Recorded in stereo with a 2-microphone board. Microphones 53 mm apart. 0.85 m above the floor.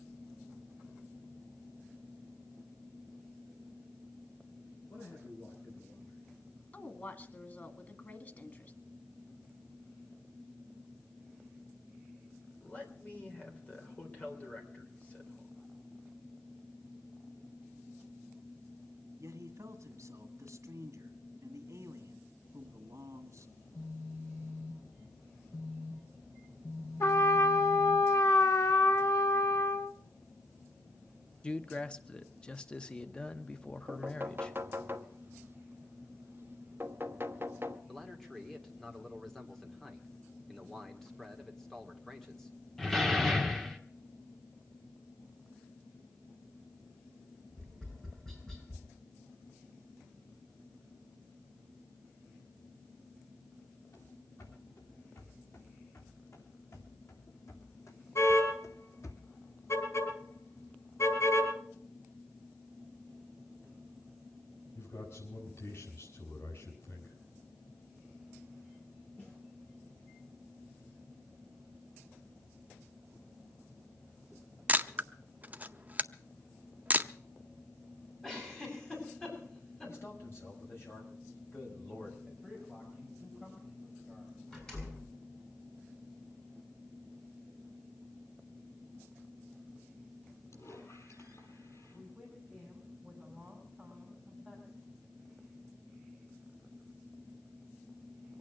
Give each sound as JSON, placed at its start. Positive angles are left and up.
{"t": 4.9, "sound": "a man speaking", "side_deg": 65, "distance_m": 7.5}
{"t": 6.7, "sound": "a woman speaking", "side_deg": 35, "distance_m": 1.7}
{"t": 12.6, "sound": "a man speaking", "side_deg": 25, "distance_m": 3.5}
{"t": 19.2, "sound": "a man speaking", "side_deg": -65, "distance_m": 1.9}
{"t": 23.6, "sound": "a phone buzzing", "side_deg": 50, "distance_m": 8.5}
{"t": 27.0, "sound": "a trumpet", "side_deg": 60, "distance_m": 0.8}
{"t": 31.4, "sound": "a man speaking", "side_deg": 20, "distance_m": 0.8}
{"t": 33.9, "sound": "knocking", "side_deg": -40, "distance_m": 1.1}
{"t": 37.9, "sound": "a man speaking", "side_deg": 5, "distance_m": 2.0}
{"t": 42.8, "sound": "a door slam", "side_deg": 5, "distance_m": 1.4}
{"t": 47.5, "sound": "tapping", "side_deg": 10, "distance_m": 7.5}
{"t": 53.9, "sound": "running footsteps", "side_deg": 80, "distance_m": 5.0}
{"t": 58.1, "sound": "a car horn", "side_deg": 65, "distance_m": 6.0}
{"t": 64.8, "sound": "a man speaking", "side_deg": 70, "distance_m": 4.5}
{"t": 69.2, "sound": "a snare drum", "side_deg": 35, "distance_m": 10.0}
{"t": 74.7, "sound": "a camera shutter", "side_deg": -30, "distance_m": 0.6}
{"t": 78.2, "sound": "a giggle", "side_deg": 15, "distance_m": 7.0}
{"t": 79.9, "sound": "a man speaking", "side_deg": 50, "distance_m": 6.0}
{"t": 82.2, "sound": "a man speaking", "side_deg": 30, "distance_m": 5.5}
{"t": 84.5, "sound": "a door slam", "side_deg": 15, "distance_m": 6.5}
{"t": 90.5, "sound": "a squeak", "side_deg": 60, "distance_m": 6.0}
{"t": 91.9, "sound": "a woman speaking", "side_deg": 10, "distance_m": 5.0}